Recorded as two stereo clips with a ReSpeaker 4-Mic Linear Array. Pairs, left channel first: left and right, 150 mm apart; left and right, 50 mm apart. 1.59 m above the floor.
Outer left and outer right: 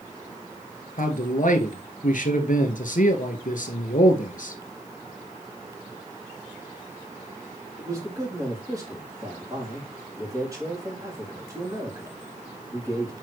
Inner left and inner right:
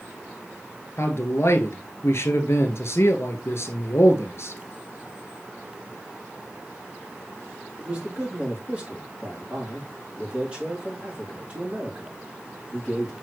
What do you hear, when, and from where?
1.0 s a man speaking: 55° left (ahead or behind), 2 m
7.8 s a man speaking: 20° right (ahead or behind), 3.5 m